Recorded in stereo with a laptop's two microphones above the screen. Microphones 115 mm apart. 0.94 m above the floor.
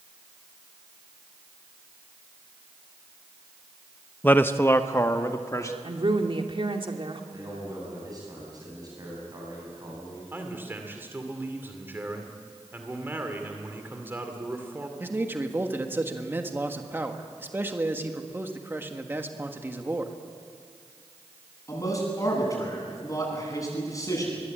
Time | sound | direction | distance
4.2 | a man speaking | 15° left (ahead or behind) | 0.7 m
5.8 | a woman speaking | 50° right (ahead or behind) | 2.5 m
7.3 | a man speaking | 35° right (ahead or behind) | 8.5 m
10.3 | a man speaking | 20° right (ahead or behind) | 2 m
15.0 | a man speaking | 20° right (ahead or behind) | 1.4 m
21.7 | a man speaking | 30° left (ahead or behind) | 10 m